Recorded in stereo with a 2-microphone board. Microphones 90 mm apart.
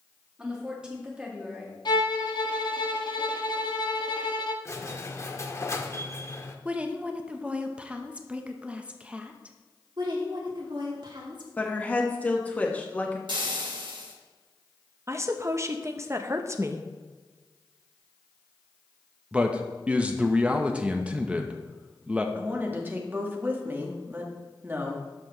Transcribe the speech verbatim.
on the fourteenth of February. Would anyone at the royal palace break a glass cat? Would anyone at the royal palace... But her head still twitched like a... I suppose she thinks that hurts me. But is the reality intended? Le- I wanted to take both with me, but no.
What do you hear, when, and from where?
0.4 s a woman speaking: 10° right (ahead or behind), 2 m
1.9 s a violin: 60° left (ahead or behind), 0.8 m
4.7 s a squeak: 35° left (ahead or behind), 0.8 m
6.7 s a woman speaking: 15° right (ahead or behind), 0.8 m
10.0 s a woman speaking: 60° right (ahead or behind), 2 m
11.6 s a woman speaking: 20° left (ahead or behind), 1.2 m
13.3 s frying: 65° right (ahead or behind), 1.4 m
15.1 s a woman speaking: 35° right (ahead or behind), 0.7 m
19.3 s a man speaking: 15° right (ahead or behind), 0.9 m
22.4 s a woman speaking: 25° right (ahead or behind), 1.4 m